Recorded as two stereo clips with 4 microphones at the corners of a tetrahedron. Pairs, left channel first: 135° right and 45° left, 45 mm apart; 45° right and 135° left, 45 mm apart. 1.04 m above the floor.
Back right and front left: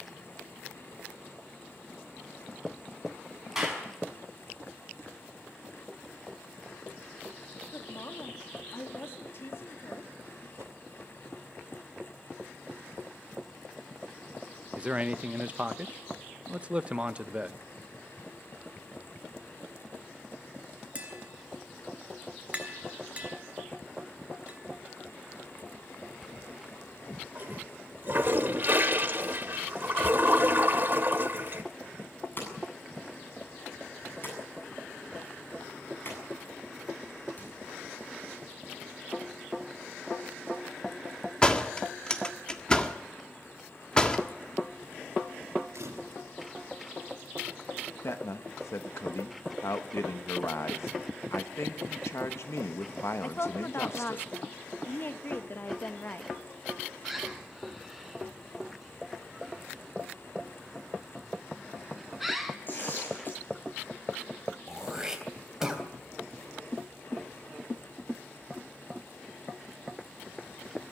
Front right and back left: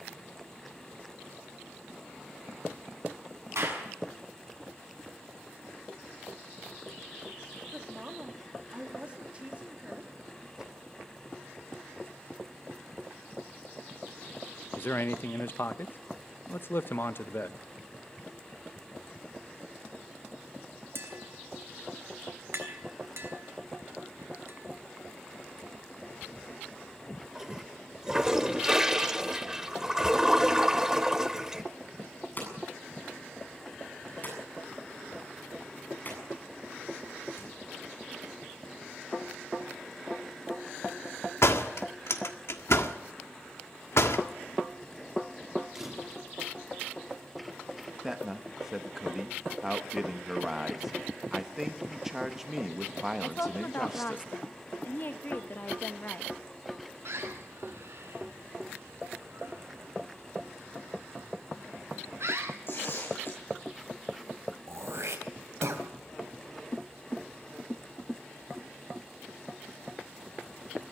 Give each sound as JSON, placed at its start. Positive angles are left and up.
{"t": 3.5, "sound": "a clap", "azimuth_deg": 125, "distance_m": 6.5}
{"t": 7.7, "sound": "a woman speaking", "azimuth_deg": -165, "distance_m": 2.5}
{"t": 10.6, "sound": "a whoosh", "azimuth_deg": 60, "distance_m": 3.5}
{"t": 14.8, "sound": "a man speaking", "azimuth_deg": -15, "distance_m": 0.8}
{"t": 20.9, "sound": "tapping", "azimuth_deg": 105, "distance_m": 3.0}
{"t": 26.2, "sound": "a toilet flushing", "azimuth_deg": 60, "distance_m": 1.0}
{"t": 32.4, "sound": "hammering", "azimuth_deg": -95, "distance_m": 8.0}
{"t": 37.4, "sound": "a squeak", "azimuth_deg": -80, "distance_m": 9.5}
{"t": 41.4, "sound": "a door slam", "azimuth_deg": -65, "distance_m": 1.5}
{"t": 45.7, "sound": "a camera shutter", "azimuth_deg": 55, "distance_m": 2.5}
{"t": 48.0, "sound": "a man speaking", "azimuth_deg": -145, "distance_m": 1.2}
{"t": 53.2, "sound": "a woman speaking", "azimuth_deg": -90, "distance_m": 1.1}
{"t": 57.0, "sound": "a bird", "azimuth_deg": 130, "distance_m": 2.0}
{"t": 62.7, "sound": "tearing paper", "azimuth_deg": -85, "distance_m": 9.0}
{"t": 64.7, "sound": "throat clearing", "azimuth_deg": 125, "distance_m": 3.0}